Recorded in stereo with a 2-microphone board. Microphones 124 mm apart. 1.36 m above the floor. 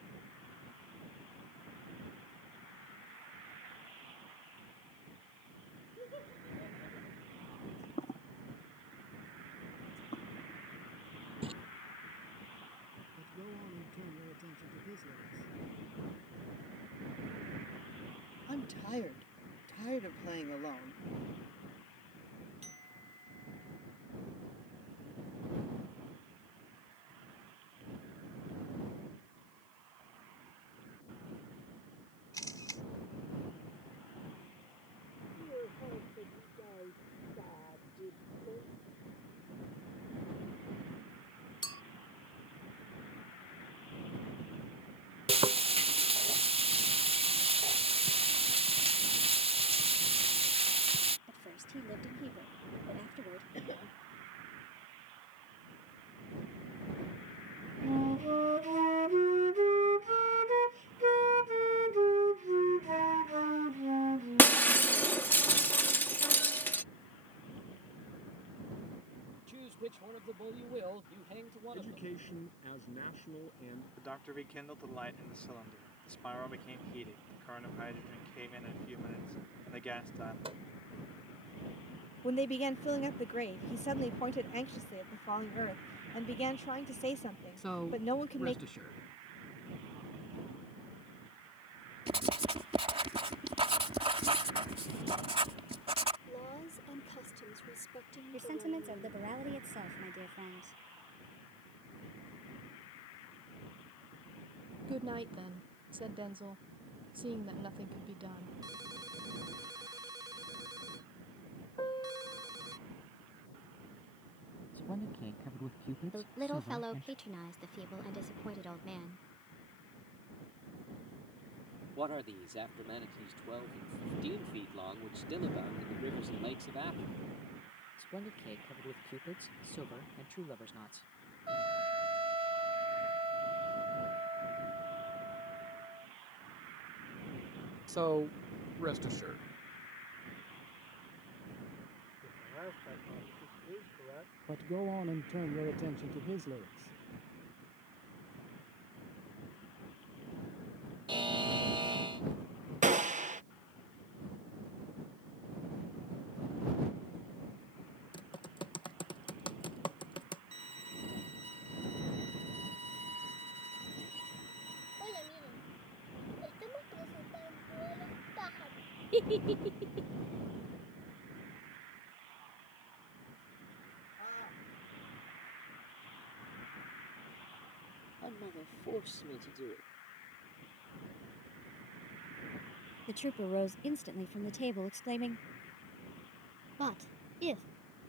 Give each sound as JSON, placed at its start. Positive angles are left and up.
{"t": 6.0, "sound": "laughter", "side_deg": 70}
{"t": 7.6, "sound": "footsteps", "side_deg": 70}
{"t": 11.4, "sound": "a splash", "side_deg": -50}
{"t": 13.2, "sound": "a man speaking", "side_deg": -80}
{"t": 18.5, "sound": "a man speaking", "side_deg": 80}
{"t": 22.6, "sound": "a clink", "side_deg": -60}
{"t": 32.3, "sound": "a camera shutter", "side_deg": 30}
{"t": 35.4, "sound": "a woman speaking", "side_deg": 45}
{"t": 41.6, "sound": "a clink", "side_deg": 40}
{"t": 45.3, "sound": "frying", "side_deg": -50}
{"t": 51.3, "sound": "a woman speaking", "side_deg": -85}
{"t": 53.5, "sound": "a cough", "side_deg": 80}
{"t": 57.8, "sound": "a flute", "side_deg": -80}
{"t": 64.4, "sound": "breaking glass", "side_deg": 15}
{"t": 69.5, "sound": "a man speaking", "side_deg": -70}
{"t": 71.7, "sound": "a man speaking", "side_deg": 75}
{"t": 74.0, "sound": "a man speaking", "side_deg": 10}
{"t": 80.4, "sound": "a microwave", "side_deg": -50}
{"t": 82.2, "sound": "a woman speaking", "side_deg": 65}
{"t": 87.6, "sound": "a man speaking", "side_deg": 5}
{"t": 92.1, "sound": "writing", "side_deg": -50}
{"t": 96.3, "sound": "a woman speaking", "side_deg": 60}
{"t": 98.3, "sound": "a woman speaking", "side_deg": -80}
{"t": 104.9, "sound": "a woman speaking", "side_deg": -45}
{"t": 108.6, "sound": "a ringtone", "side_deg": -35}
{"t": 111.8, "sound": "a piano", "side_deg": 40}
{"t": 114.7, "sound": "a man speaking", "side_deg": 15}
{"t": 116.1, "sound": "a woman speaking", "side_deg": -5}
{"t": 122.0, "sound": "a man speaking", "side_deg": -50}
{"t": 128.0, "sound": "a man speaking", "side_deg": 15}
{"t": 131.5, "sound": "a trumpet", "side_deg": -45}
{"t": 137.9, "sound": "a man speaking", "side_deg": -30}
{"t": 142.2, "sound": "a man speaking", "side_deg": -20}
{"t": 144.5, "sound": "a man speaking", "side_deg": -65}
{"t": 151.1, "sound": "a buzzer", "side_deg": -40}
{"t": 152.8, "sound": "a gunshot", "side_deg": -85}
{"t": 158.1, "sound": "typing on a keyboard", "side_deg": 40}
{"t": 160.5, "sound": "a violin", "side_deg": -60}
{"t": 165.0, "sound": "a child speaking", "side_deg": -5}
{"t": 169.1, "sound": "a giggle", "side_deg": -70}
{"t": 174.2, "sound": "a scream", "side_deg": 90}
{"t": 178.2, "sound": "a man speaking", "side_deg": 75}
{"t": 183.1, "sound": "a woman speaking", "side_deg": 70}
{"t": 186.8, "sound": "a woman speaking", "side_deg": -65}